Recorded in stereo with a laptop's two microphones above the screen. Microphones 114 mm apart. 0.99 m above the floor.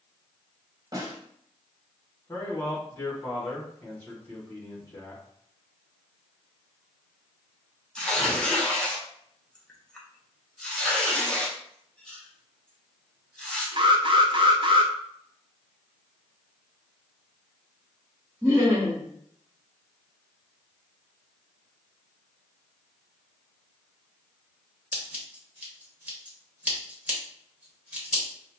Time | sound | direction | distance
0.9 | a snare drum | 35° right (ahead or behind) | 0.9 m
2.3 | a man speaking | 20° left (ahead or behind) | 1.2 m
8.0 | tearing paper | 10° left (ahead or behind) | 0.7 m
13.8 | an alarm | 45° right (ahead or behind) | 0.5 m
18.4 | laughter | 20° right (ahead or behind) | 1.2 m
24.9 | scissors | 15° right (ahead or behind) | 1.0 m